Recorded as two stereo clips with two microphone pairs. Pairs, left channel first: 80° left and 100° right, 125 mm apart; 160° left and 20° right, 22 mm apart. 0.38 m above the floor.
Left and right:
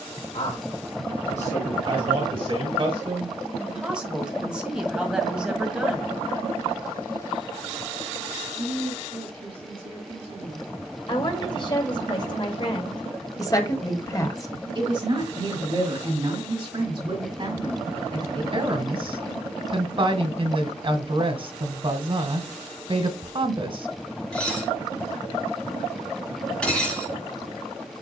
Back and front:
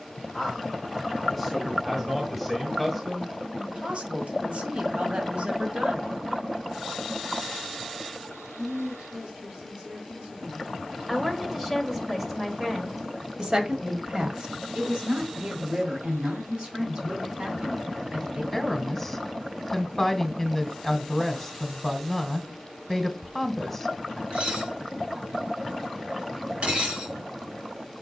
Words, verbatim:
Ah, So you guys want the same custom? impossible to conceive how that was ever done. I wanted to show this place to my friend. The second week passed. It was not near the river, and not in Springs would it happen. Aramis, confiding in the address of Bazin, made a promise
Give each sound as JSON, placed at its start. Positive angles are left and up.
{"t": 0.3, "sound": "a man speaking", "azimuth_deg": 70, "distance_m": 2.5}
{"t": 1.9, "sound": "a man speaking", "azimuth_deg": -105, "distance_m": 1.6}
{"t": 3.6, "sound": "a woman speaking", "azimuth_deg": -20, "distance_m": 1.8}
{"t": 8.6, "sound": "a woman speaking", "azimuth_deg": -50, "distance_m": 5.0}
{"t": 11.1, "sound": "a woman speaking", "azimuth_deg": 55, "distance_m": 1.6}
{"t": 13.4, "sound": "a woman speaking", "azimuth_deg": 25, "distance_m": 1.8}
{"t": 14.8, "sound": "a woman speaking", "azimuth_deg": -50, "distance_m": 5.0}
{"t": 18.5, "sound": "a woman speaking", "azimuth_deg": -120, "distance_m": 1.2}
{"t": 24.3, "sound": "dishes clattering", "azimuth_deg": 0, "distance_m": 3.5}